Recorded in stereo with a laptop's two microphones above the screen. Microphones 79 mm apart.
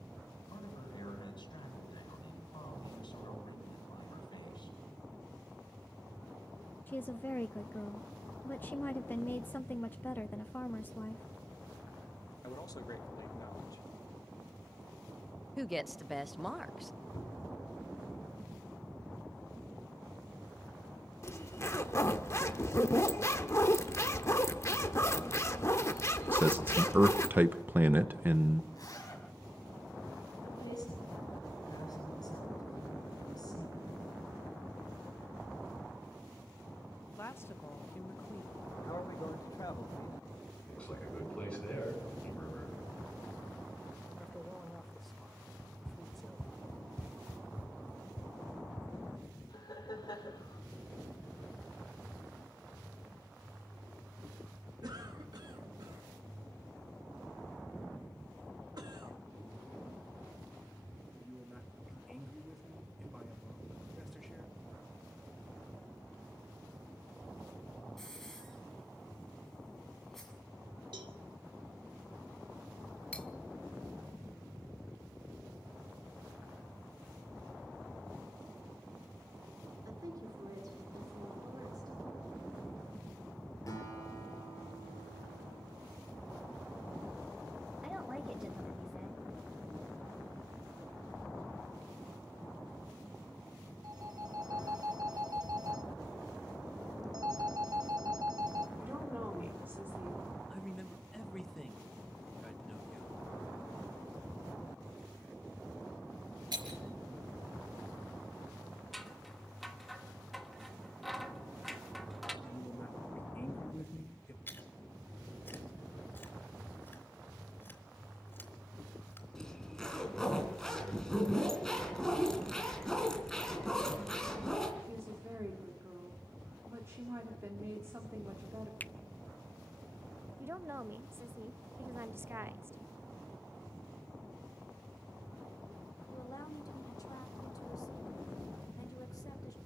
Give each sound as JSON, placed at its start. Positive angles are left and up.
{"t": 0.5, "sound": "a man speaking", "side_deg": 80, "distance_m": 9.0}
{"t": 6.9, "sound": "a woman speaking", "side_deg": 25, "distance_m": 0.5}
{"t": 12.4, "sound": "a man speaking", "side_deg": 50, "distance_m": 1.2}
{"t": 15.6, "sound": "a woman speaking", "side_deg": 0, "distance_m": 0.6}
{"t": 17.1, "sound": "a cupboard door", "side_deg": 60, "distance_m": 9.5}
{"t": 21.2, "sound": "a zipper", "side_deg": 40, "distance_m": 1.3}
{"t": 26.3, "sound": "a man speaking", "side_deg": -25, "distance_m": 0.8}
{"t": 28.7, "sound": "a zipper", "side_deg": 50, "distance_m": 4.5}
{"t": 30.4, "sound": "a woman speaking", "side_deg": 55, "distance_m": 10.0}
{"t": 37.2, "sound": "a woman speaking", "side_deg": 35, "distance_m": 0.6}
{"t": 38.8, "sound": "a man speaking", "side_deg": 55, "distance_m": 1.7}
{"t": 40.7, "sound": "a man speaking", "side_deg": 15, "distance_m": 10.0}
{"t": 44.2, "sound": "a man speaking", "side_deg": 0, "distance_m": 2.5}
{"t": 45.6, "sound": "running footsteps", "side_deg": -15, "distance_m": 1.4}
{"t": 49.5, "sound": "laughter", "side_deg": 70, "distance_m": 4.0}
{"t": 54.8, "sound": "a cough", "side_deg": -60, "distance_m": 1.7}
{"t": 61.2, "sound": "a man speaking", "side_deg": 0, "distance_m": 1.6}
{"t": 68.0, "sound": "a hiss", "side_deg": 5, "distance_m": 6.5}
{"t": 70.9, "sound": "a cowbell", "side_deg": -80, "distance_m": 1.9}
{"t": 73.1, "sound": "cutlery clinking", "side_deg": 15, "distance_m": 1.3}
{"t": 79.8, "sound": "a woman speaking", "side_deg": -55, "distance_m": 3.0}
{"t": 83.7, "sound": "a guitar", "side_deg": 45, "distance_m": 7.5}
{"t": 87.8, "sound": "a woman speaking", "side_deg": -10, "distance_m": 1.3}
{"t": 93.8, "sound": "a phone ringing", "side_deg": -55, "distance_m": 0.9}
{"t": 98.8, "sound": "a woman speaking", "side_deg": -25, "distance_m": 3.5}
{"t": 100.5, "sound": "a man speaking", "side_deg": 5, "distance_m": 1.0}
{"t": 106.5, "sound": "breaking glass", "side_deg": -70, "distance_m": 4.5}
{"t": 108.9, "sound": "scissors", "side_deg": 0, "distance_m": 1.5}
{"t": 112.4, "sound": "a man speaking", "side_deg": 30, "distance_m": 1.6}
{"t": 114.5, "sound": "chewing", "side_deg": 30, "distance_m": 3.5}
{"t": 119.3, "sound": "a zipper", "side_deg": 5, "distance_m": 3.5}
{"t": 124.8, "sound": "a woman speaking", "side_deg": -35, "distance_m": 2.0}
{"t": 128.8, "sound": "a finger snap", "side_deg": 25, "distance_m": 0.6}
{"t": 130.4, "sound": "a woman speaking", "side_deg": -30, "distance_m": 0.8}
{"t": 136.1, "sound": "a woman speaking", "side_deg": 50, "distance_m": 1.7}